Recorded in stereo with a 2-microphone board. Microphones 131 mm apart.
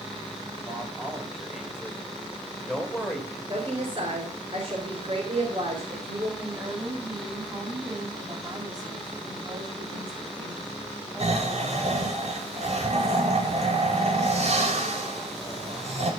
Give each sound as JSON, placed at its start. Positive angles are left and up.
{"t": 0.7, "sound": "a man speaking", "side_deg": -10, "distance_m": 5.5}
{"t": 3.5, "sound": "a woman speaking", "side_deg": -40, "distance_m": 5.0}
{"t": 6.4, "sound": "a woman speaking", "side_deg": -30, "distance_m": 7.5}
{"t": 11.2, "sound": "snoring", "side_deg": -55, "distance_m": 4.5}